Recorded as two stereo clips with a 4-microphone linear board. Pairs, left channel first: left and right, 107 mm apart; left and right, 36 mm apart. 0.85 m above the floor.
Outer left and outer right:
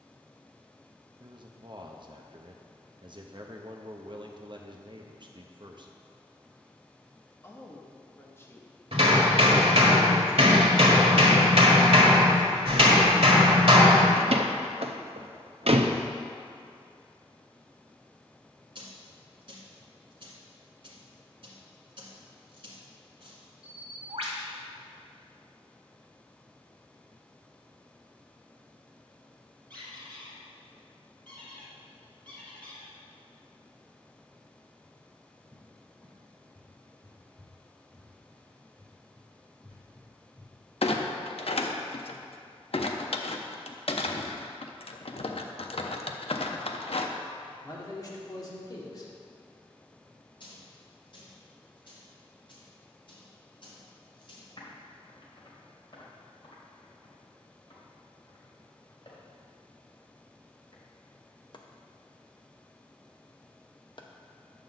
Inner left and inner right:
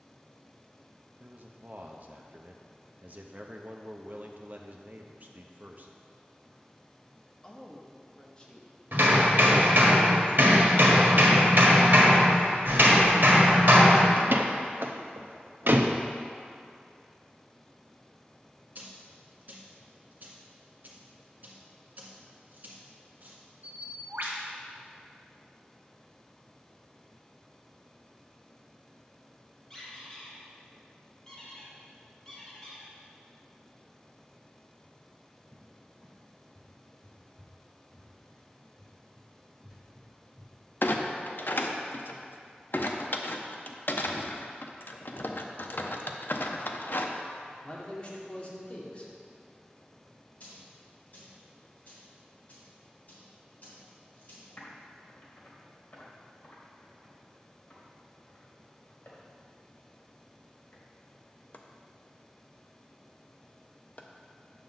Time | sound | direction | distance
1.2 | a man speaking | 45° right (ahead or behind) | 0.6 m
7.4 | a woman speaking | 20° left (ahead or behind) | 1.0 m
8.9 | hammering | 65° right (ahead or behind) | 1.6 m
14.2 | a door slam | 70° right (ahead or behind) | 0.5 m
18.8 | a dropped coin | 50° right (ahead or behind) | 1.8 m
23.6 | a bird | 70° right (ahead or behind) | 1.6 m
29.7 | a squeak | 15° left (ahead or behind) | 2.5 m
35.5 | a cupboard door | 10° left (ahead or behind) | 3 m
40.8 | a clunk | 65° left (ahead or behind) | 0.6 m
47.6 | a man speaking | 35° left (ahead or behind) | 1.8 m
50.4 | a dropped coin | 50° left (ahead or behind) | 3 m
54.6 | typing on a keyboard | 50° left (ahead or behind) | 2 m
61.5 | chopping | 45° left (ahead or behind) | 0.7 m